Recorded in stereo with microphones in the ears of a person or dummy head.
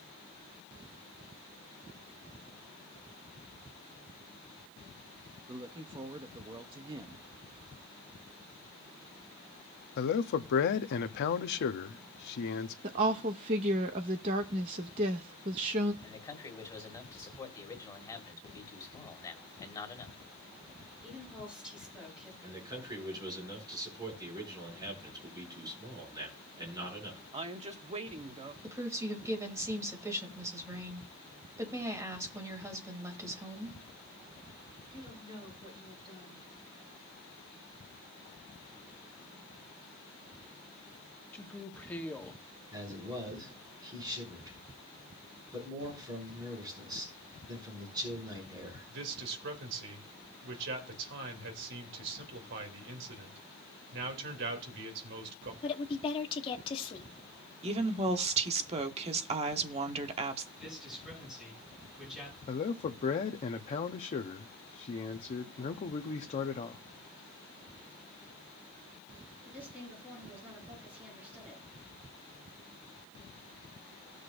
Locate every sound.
5.5 s a woman speaking: 25° right (ahead or behind), 0.8 m
10.0 s a man speaking: 60° left (ahead or behind), 0.8 m
12.8 s a woman speaking: 20° right (ahead or behind), 0.6 m
16.0 s a man speaking: 20° left (ahead or behind), 1.8 m
21.0 s a woman speaking: 5° right (ahead or behind), 8.5 m
22.4 s a man speaking: 20° right (ahead or behind), 7 m
27.3 s a woman speaking: 30° right (ahead or behind), 1.3 m
28.6 s a woman speaking: 15° right (ahead or behind), 2.5 m
34.9 s a woman speaking: 25° right (ahead or behind), 9 m
41.3 s a woman speaking: 10° left (ahead or behind), 1.2 m
42.7 s a man speaking: 20° right (ahead or behind), 5.5 m
48.9 s a man speaking: 60° right (ahead or behind), 3 m
55.6 s a woman speaking: 25° left (ahead or behind), 1.3 m
57.6 s a woman speaking: 30° right (ahead or behind), 1.1 m
60.5 s a man speaking: centre (ahead or behind), 7.5 m
62.5 s a man speaking: 35° left (ahead or behind), 0.8 m
69.5 s a woman speaking: 10° right (ahead or behind), 9.5 m